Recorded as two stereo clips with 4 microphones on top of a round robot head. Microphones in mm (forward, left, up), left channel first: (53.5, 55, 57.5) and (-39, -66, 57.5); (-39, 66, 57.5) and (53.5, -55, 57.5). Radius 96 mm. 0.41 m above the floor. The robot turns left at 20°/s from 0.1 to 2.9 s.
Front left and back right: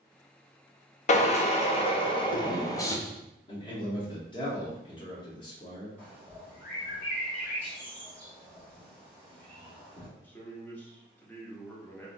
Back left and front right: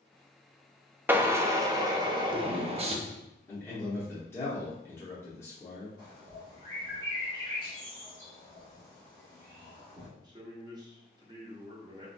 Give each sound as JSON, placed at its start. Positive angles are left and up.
{"t": 1.1, "sound": "a drill", "azimuth_deg": 25, "distance_m": 0.6}
{"t": 3.5, "sound": "a man speaking", "azimuth_deg": 65, "distance_m": 0.9}
{"t": 6.0, "sound": "a bird", "azimuth_deg": -20, "distance_m": 1.9}
{"t": 10.2, "sound": "a man speaking", "azimuth_deg": -15, "distance_m": 1.0}